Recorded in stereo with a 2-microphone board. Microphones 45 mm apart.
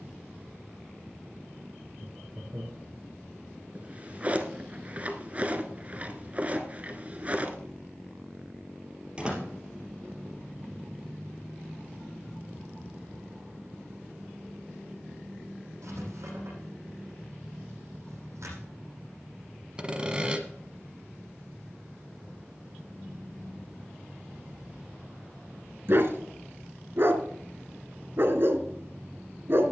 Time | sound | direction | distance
2.0 | laughter | 45° right (ahead or behind) | 3 m
3.8 | a drawer | 30° right (ahead or behind) | 1.1 m
9.2 | a door slam | 20° right (ahead or behind) | 3 m
15.8 | writing | 80° right | 7.5 m
19.8 | sawing | 20° right (ahead or behind) | 1.2 m
25.9 | a dog barking | 55° right (ahead or behind) | 1.1 m